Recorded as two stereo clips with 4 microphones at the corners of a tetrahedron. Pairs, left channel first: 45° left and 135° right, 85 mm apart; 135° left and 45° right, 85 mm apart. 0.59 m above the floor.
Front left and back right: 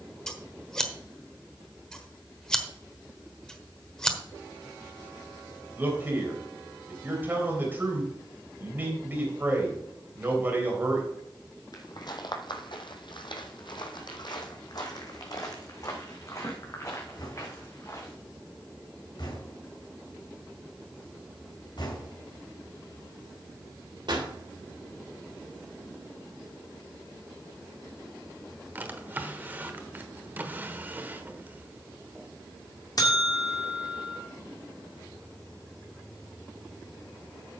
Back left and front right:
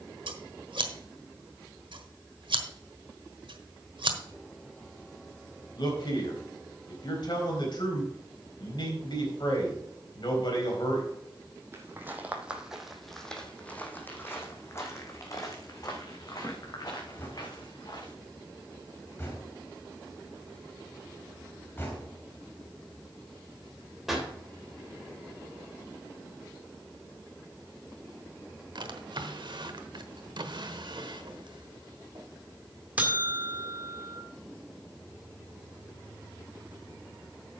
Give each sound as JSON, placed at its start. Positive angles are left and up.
{"t": 0.3, "sound": "scissors", "azimuth_deg": -35, "distance_m": 1.2}
{"t": 5.8, "sound": "a man speaking", "azimuth_deg": 160, "distance_m": 3.5}
{"t": 11.7, "sound": "footsteps", "azimuth_deg": 10, "distance_m": 1.5}
{"t": 17.2, "sound": "knocking", "azimuth_deg": 70, "distance_m": 2.5}
{"t": 24.1, "sound": "a pop", "azimuth_deg": -135, "distance_m": 3.0}
{"t": 28.8, "sound": "a drawer", "azimuth_deg": -70, "distance_m": 1.1}
{"t": 33.0, "sound": "a buzzer", "azimuth_deg": 20, "distance_m": 1.8}